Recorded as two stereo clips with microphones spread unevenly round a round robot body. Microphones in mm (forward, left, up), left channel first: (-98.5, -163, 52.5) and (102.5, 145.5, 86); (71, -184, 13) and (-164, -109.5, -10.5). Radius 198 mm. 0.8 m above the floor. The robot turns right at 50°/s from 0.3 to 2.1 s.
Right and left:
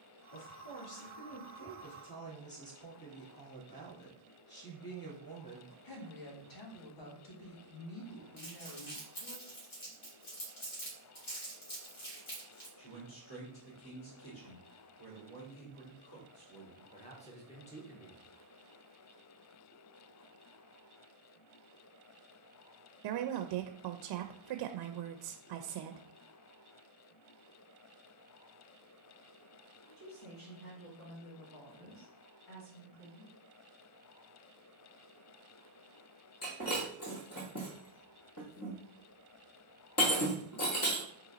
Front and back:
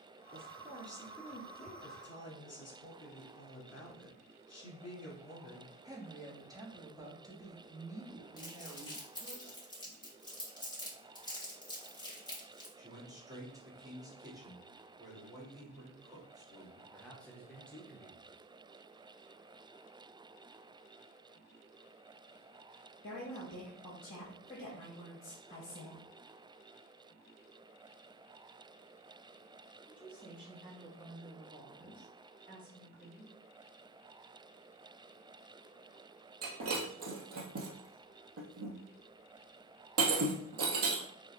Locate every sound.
0.3 s a woman speaking: 150° right, 1.7 m; by 5.8 s 65° right, 1.7 m
5.8 s a woman speaking: 125° right, 1.5 m
8.4 s crumpling: 95° right, 2 m
12.8 s a man speaking: 125° right, 2 m
16.9 s a man speaking: 110° right, 0.9 m
23.0 s a woman speaking: 45° left, 0.5 m
29.9 s a woman speaking: 130° right, 1.6 m
36.4 s breaking glass: 175° right, 1.5 m